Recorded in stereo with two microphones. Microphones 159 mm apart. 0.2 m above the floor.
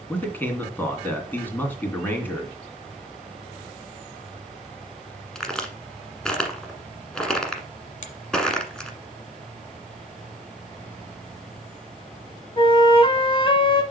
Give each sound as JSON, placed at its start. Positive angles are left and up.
{"t": 0.1, "sound": "a man speaking", "side_deg": 10, "distance_m": 2.5}
{"t": 5.3, "sound": "a crack", "side_deg": 5, "distance_m": 1.3}
{"t": 8.0, "sound": "a finger snap", "side_deg": 50, "distance_m": 1.3}
{"t": 12.6, "sound": "a flute", "side_deg": 35, "distance_m": 0.7}